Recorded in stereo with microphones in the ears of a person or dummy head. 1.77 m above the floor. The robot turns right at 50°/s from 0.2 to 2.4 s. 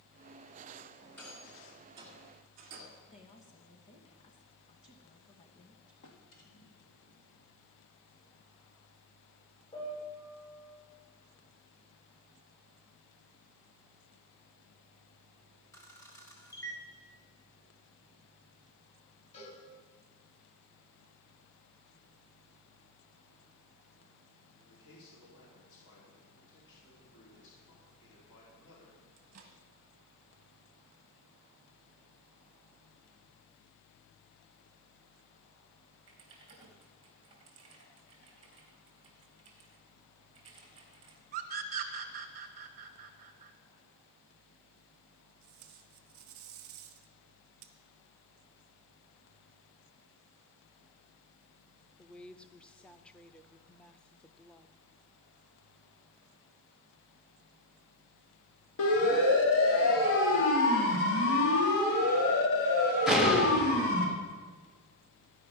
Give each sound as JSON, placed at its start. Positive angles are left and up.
{"t": 1.2, "sound": "a rattle", "side_deg": 10, "distance_m": 2.0}
{"t": 3.1, "sound": "a woman speaking", "side_deg": 40, "distance_m": 2.0}
{"t": 6.0, "sound": "a drawer", "side_deg": 55, "distance_m": 1.8}
{"t": 9.7, "sound": "a piano", "side_deg": 25, "distance_m": 6.5}
{"t": 15.7, "sound": "a camera shutter", "side_deg": 15, "distance_m": 1.6}
{"t": 19.3, "sound": "a cowbell", "side_deg": 35, "distance_m": 6.5}
{"t": 24.6, "sound": "a man speaking", "side_deg": 70, "distance_m": 4.5}
{"t": 29.2, "sound": "a microwave", "side_deg": -40, "distance_m": 1.7}
{"t": 36.1, "sound": "typing on a keyboard", "side_deg": -30, "distance_m": 3.5}
{"t": 41.3, "sound": "a scream", "side_deg": -45, "distance_m": 1.3}
{"t": 45.4, "sound": "tape being pulled", "side_deg": -45, "distance_m": 1.0}
{"t": 52.0, "sound": "a woman speaking", "side_deg": 5, "distance_m": 0.7}
{"t": 58.8, "sound": "a siren", "side_deg": 75, "distance_m": 3.5}
{"t": 63.1, "sound": "an explosion", "side_deg": 0, "distance_m": 1.2}